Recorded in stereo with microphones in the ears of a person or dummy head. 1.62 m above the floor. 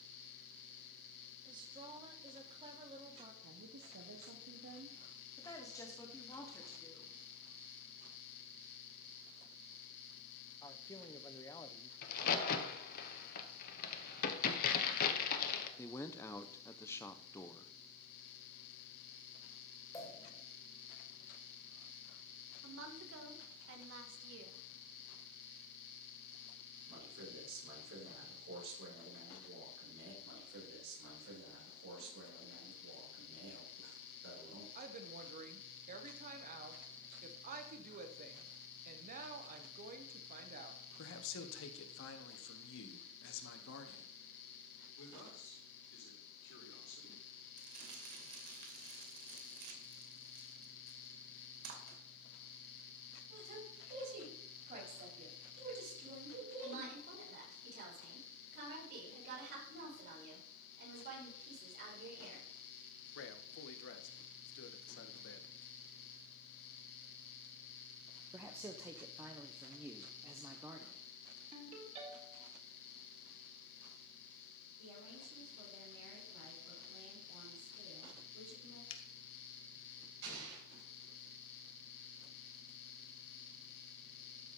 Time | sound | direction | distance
1.4 | a woman speaking | 25° right (ahead or behind) | 1.6 m
3.4 | a woman speaking | 75° right (ahead or behind) | 1.3 m
5.4 | a woman speaking | 10° left (ahead or behind) | 2 m
10.6 | a man speaking | 15° left (ahead or behind) | 0.9 m
12.0 | a crack | 50° left (ahead or behind) | 1.1 m
15.8 | a man speaking | 15° left (ahead or behind) | 0.7 m
19.9 | a pop | 15° left (ahead or behind) | 2.5 m
22.6 | a woman speaking | 65° right (ahead or behind) | 1.7 m
26.9 | a man speaking | 70° right (ahead or behind) | 6.5 m
30.2 | a man speaking | 70° right (ahead or behind) | 6.5 m
34.8 | a woman speaking | 50° right (ahead or behind) | 1.4 m
41.0 | a man speaking | 65° left (ahead or behind) | 1.2 m
45.0 | a man speaking | 80° left | 4.5 m
47.6 | crumpling | 55° right (ahead or behind) | 2.5 m
53.3 | a woman speaking | 45° right (ahead or behind) | 5 m
56.6 | a woman speaking | 60° right (ahead or behind) | 6 m
63.1 | a man speaking | 65° left (ahead or behind) | 1.0 m
68.3 | a man speaking | 10° right (ahead or behind) | 0.8 m
71.5 | a ringtone | 35° right (ahead or behind) | 3 m
74.8 | a woman speaking | 85° right | 5 m
78.9 | a finger snap | 70° left (ahead or behind) | 1.2 m
80.2 | an explosion | 65° right (ahead or behind) | 5 m